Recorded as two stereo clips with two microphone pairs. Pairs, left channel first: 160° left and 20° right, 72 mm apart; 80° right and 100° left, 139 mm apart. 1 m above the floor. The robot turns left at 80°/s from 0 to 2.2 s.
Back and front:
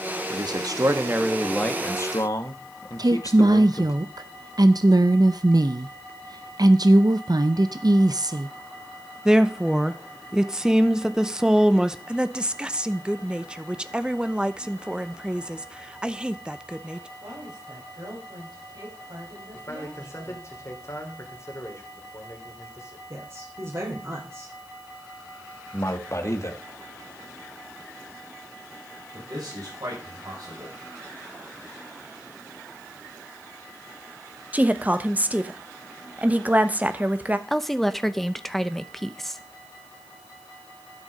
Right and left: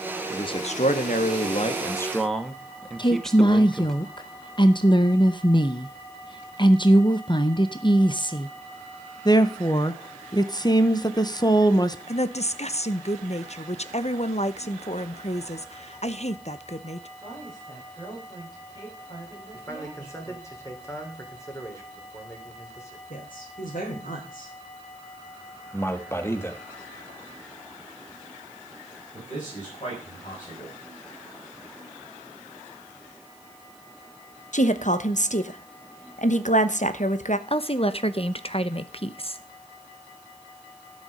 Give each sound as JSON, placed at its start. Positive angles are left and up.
{"t": 0.3, "sound": "a man speaking", "azimuth_deg": -15, "distance_m": 1.4}
{"t": 3.0, "sound": "a woman speaking", "azimuth_deg": -30, "distance_m": 0.6}
{"t": 9.2, "sound": "a woman speaking", "azimuth_deg": -85, "distance_m": 0.8}
{"t": 12.1, "sound": "a woman speaking", "azimuth_deg": -90, "distance_m": 0.7}
{"t": 17.2, "sound": "a woman speaking", "azimuth_deg": -20, "distance_m": 6.5}
{"t": 19.5, "sound": "a man speaking", "azimuth_deg": -150, "distance_m": 3.5}
{"t": 23.1, "sound": "a woman speaking", "azimuth_deg": -55, "distance_m": 3.5}
{"t": 25.7, "sound": "a man speaking", "azimuth_deg": -155, "distance_m": 1.6}
{"t": 29.1, "sound": "a man speaking", "azimuth_deg": -30, "distance_m": 5.5}
{"t": 34.5, "sound": "a woman speaking", "azimuth_deg": -80, "distance_m": 1.0}
{"t": 37.5, "sound": "a woman speaking", "azimuth_deg": -110, "distance_m": 0.8}